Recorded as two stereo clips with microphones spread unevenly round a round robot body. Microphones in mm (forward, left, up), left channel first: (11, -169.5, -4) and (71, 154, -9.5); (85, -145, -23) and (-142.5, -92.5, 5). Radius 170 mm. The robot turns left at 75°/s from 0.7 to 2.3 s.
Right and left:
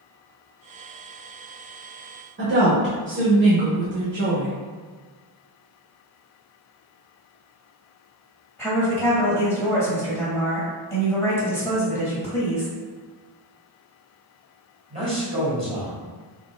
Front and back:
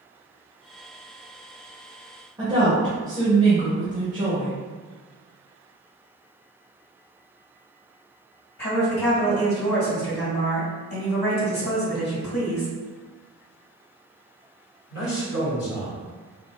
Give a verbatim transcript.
A doubt soon mingled with her joy. Power of the capital is yours, Mister Dunbar, and you've a right to dispose of it as you please. Nice goings on.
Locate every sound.
2.4 s a woman speaking: 95° left, 1.0 m
8.6 s a woman speaking: 20° right, 1.9 m
14.9 s a man speaking: 15° left, 1.8 m